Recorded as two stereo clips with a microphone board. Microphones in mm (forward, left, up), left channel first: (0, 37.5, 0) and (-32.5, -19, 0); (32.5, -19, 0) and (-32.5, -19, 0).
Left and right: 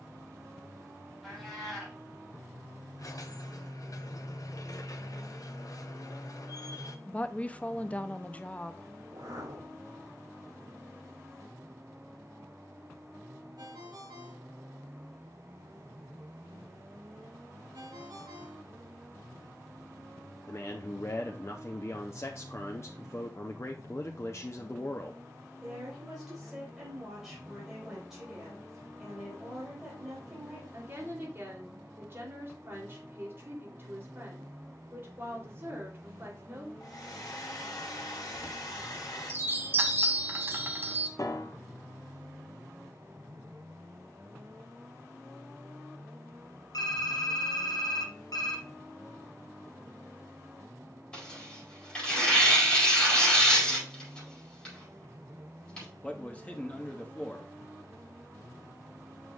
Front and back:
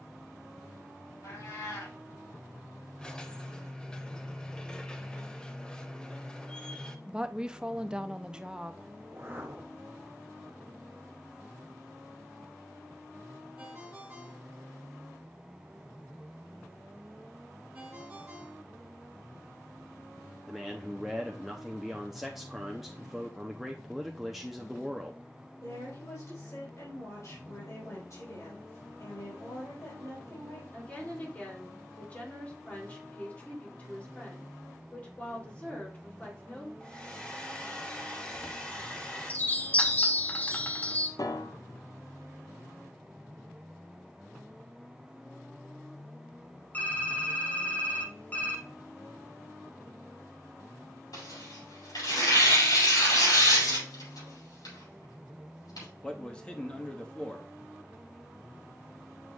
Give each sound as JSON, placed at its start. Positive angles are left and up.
{"t": 1.2, "sound": "a cat meowing", "azimuth_deg": -30, "distance_m": 4.0}
{"t": 3.0, "sound": "a squeak", "azimuth_deg": 75, "distance_m": 0.7}
{"t": 7.1, "sound": "a woman speaking", "azimuth_deg": 110, "distance_m": 0.5}
{"t": 9.0, "sound": "a whoosh", "azimuth_deg": -120, "distance_m": 1.9}
{"t": 13.6, "sound": "a ringtone", "azimuth_deg": -115, "distance_m": 2.5}
{"t": 20.5, "sound": "a man speaking", "azimuth_deg": 95, "distance_m": 0.6}
{"t": 25.6, "sound": "a woman speaking", "azimuth_deg": -35, "distance_m": 3.5}
{"t": 30.7, "sound": "a woman speaking", "azimuth_deg": -65, "distance_m": 2.5}
{"t": 36.8, "sound": "a hair dryer", "azimuth_deg": 70, "distance_m": 1.8}
{"t": 38.3, "sound": "a chime", "azimuth_deg": -65, "distance_m": 1.2}
{"t": 41.2, "sound": "a piano", "azimuth_deg": 25, "distance_m": 0.5}
{"t": 46.7, "sound": "typing on a keyboard", "azimuth_deg": 60, "distance_m": 1.3}
{"t": 51.1, "sound": "tearing paper", "azimuth_deg": -15, "distance_m": 4.5}
{"t": 56.0, "sound": "a man speaking", "azimuth_deg": 40, "distance_m": 1.0}